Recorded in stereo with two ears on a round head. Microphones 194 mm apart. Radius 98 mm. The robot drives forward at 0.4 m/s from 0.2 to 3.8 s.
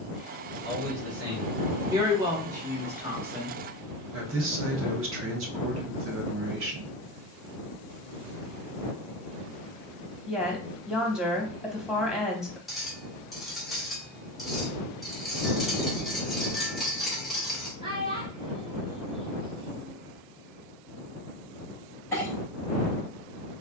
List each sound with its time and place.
0.4 s a man speaking: 35° right (ahead or behind), 2.5 m; by 1.8 s 45° right (ahead or behind), 1.9 m
1.9 s a woman speaking: 15° right (ahead or behind), 1.1 m; by 3.6 s 10° right (ahead or behind), 1.7 m
4.1 s a man speaking: 60° right (ahead or behind), 0.7 m
10.3 s a woman speaking: 5° right (ahead or behind), 0.9 m
12.7 s a clink: centre (ahead or behind), 1.6 m
17.8 s a child speaking: 25° right (ahead or behind), 1.4 m
22.1 s a clink: 10° left (ahead or behind), 2.0 m